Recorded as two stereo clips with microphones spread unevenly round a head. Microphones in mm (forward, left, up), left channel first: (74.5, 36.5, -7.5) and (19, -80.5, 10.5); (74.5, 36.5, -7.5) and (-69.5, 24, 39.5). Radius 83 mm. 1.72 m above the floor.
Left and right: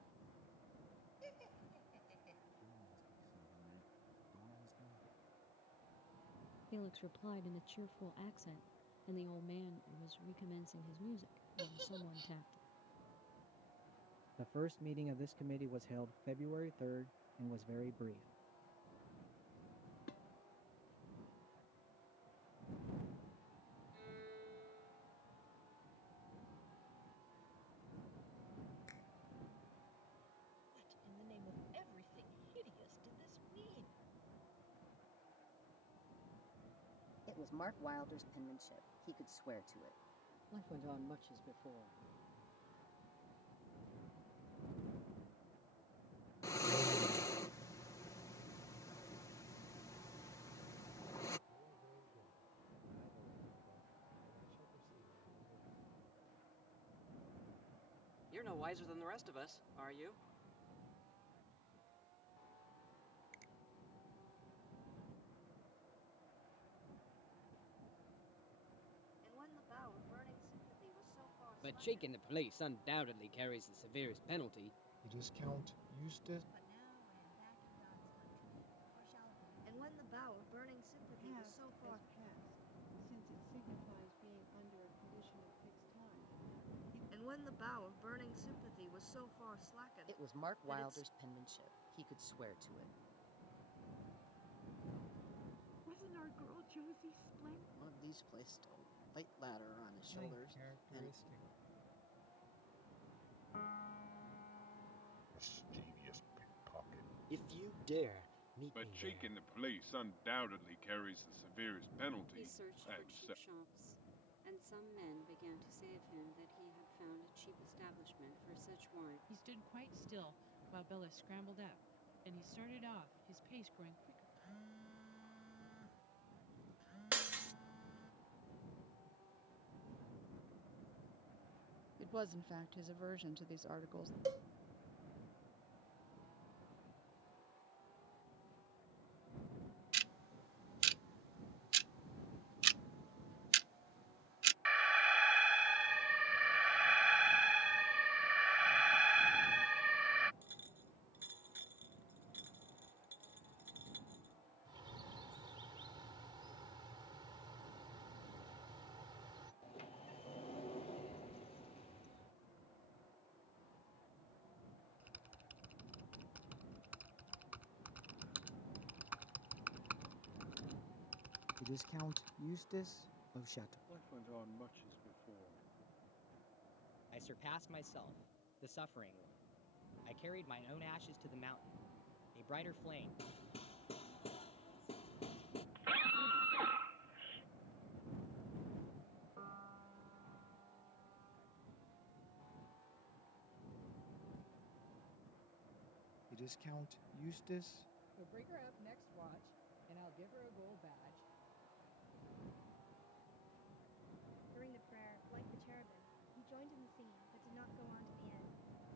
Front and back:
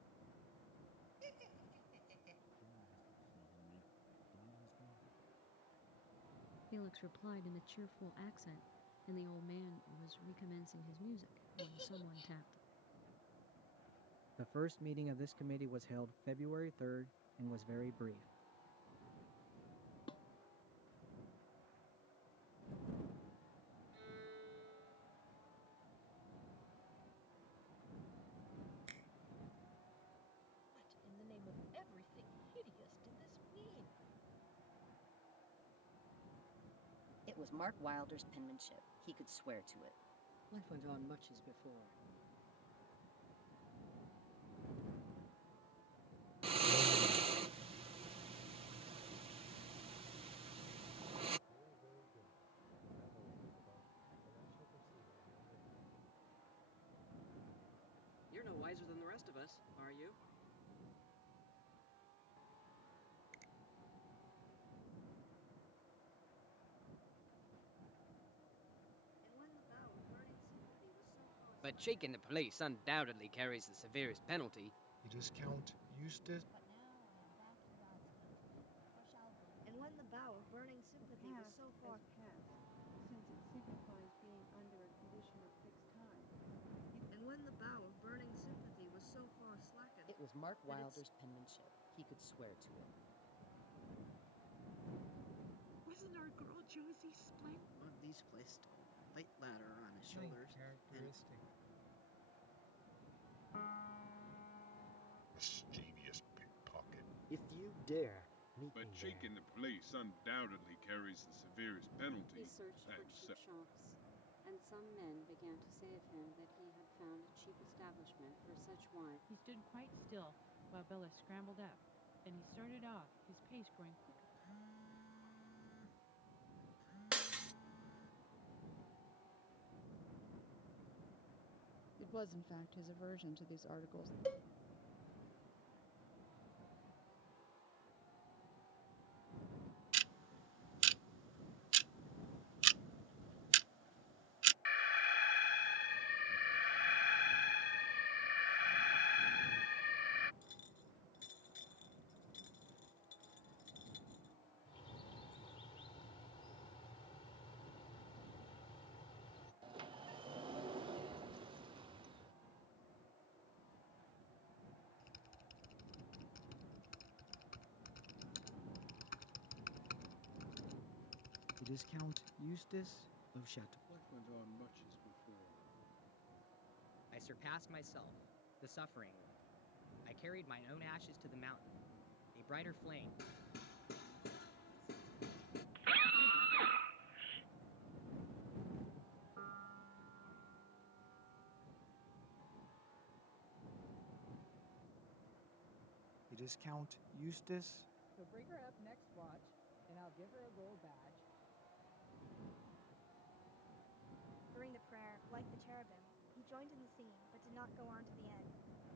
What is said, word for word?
Felix replied in a cheerful accent, and the old man was recommencing his music when someone tapped. The first meeting of this committee was held February third and was very brief. What in the name of everything hideous did this mean? It was Mark Wilder's penmanship. He could swear to it. Life went on much as before. You're no wiser than the rest of us, are you? And when the vow of burning sympathy was so far... But shaking the police undoubtedly carries the severest penalty. It is Count Eustace... And when the vow of burning sympathy was so far past, since it signifies being under a condition of fixed time. And when the bow of burning sympathy was so far slackened... It was Mark Wilder's penmanship. He could swear to it. Wasn't our girl Josie splendid? One of these placed a light ladder on his shoulders. Characteristic. And... Mischievous pickpocket. If you dare meet but me shaking there. The police undoubtedly carries the severest penalty. He searched for cheap shops, and some men began to say of him that he had found a cheap establishment for such wine. He stood quite still while Bella scrambled up, and he started off, his pace growing quicker. It was, in fact, his aversion to these articles. It is Count Eustace of Chateau. Life went on much as before. I surpassed myself, the suffering. I carried my own ashes to the mountain, a brighter flame. It is Count Eustace. So bring her up next watch, and I'll give her a gold badge. During the prayer, like the cherubim, he joined in the scene, but did not go on to the end.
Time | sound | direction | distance
1.2 | laughter | 155° left | ?
2.6 | a man speaking | 50° right | ?
6.7 | a woman speaking | 20° left | ?
11.6 | a giggle | 60° right | ?
14.4 | a man speaking | 160° right | ?
20.1 | dishes clattering | 65° left | ?
23.9 | a violin | 155° right | ?
28.9 | a finger snap | 140° left | ?
30.7 | a woman speaking | 85° right | ?
37.3 | a woman speaking | 140° left | ?
40.5 | a man speaking | straight behind | ?
46.4 | snoring | 140° left | ?
51.5 | a man speaking | 105° right | ?
58.3 | a man speaking | 30° right | ?
63.3 | a finger snap | 150° right | ?
69.2 | a woman speaking | 35° right | ?
71.6 | a man speaking | 115° left | ?
75.0 | a man speaking | straight behind | ?
76.5 | a woman speaking | 115° right | ?
79.7 | a woman speaking | 125° right | ?
81.0 | a woman speaking | 85° right | ?
87.1 | a woman speaking | 30° right | ?
90.1 | a woman speaking | 60° right | ?
95.9 | a woman speaking | 165° left | ?
97.8 | a man speaking | 5° left | ?
100.1 | a man speaking | 155° right | ?
103.5 | a piano | 45° left | ?
105.3 | a man speaking | 170° left | ?
107.3 | a man speaking | 75° right | ?
108.8 | a man speaking | 15° right | ?
112.3 | a woman speaking | 105° right | ?
119.3 | a woman speaking | 100° right | ?
124.4 | a phone buzzing | 35° right | ?
127.1 | breaking glass | 155° right | ?
132.0 | a woman speaking | 65° right | ?
134.2 | a cowbell | 100° right | ?
139.9 | ticking | 150° right | ?
144.7 | an alarm | 35° right | ?
150.4 | a clink | 40° right | ?
154.7 | a bird | 60° right | ?
159.6 | a sliding door | 125° left | ?
165.0 | typing on a keyboard | 45° right | ?
171.6 | a man speaking | 5° right | ?
173.9 | a man speaking | 10° right | ?
177.1 | a man speaking | 30° left | ?
183.2 | hammering | 20° left | ?
185.8 | a scream | 175° left | ?
189.4 | a piano | straight behind | ?
196.3 | a man speaking | 110° left | ?
198.2 | a woman speaking | 95° right | ?
204.5 | a woman speaking | 115° left | ?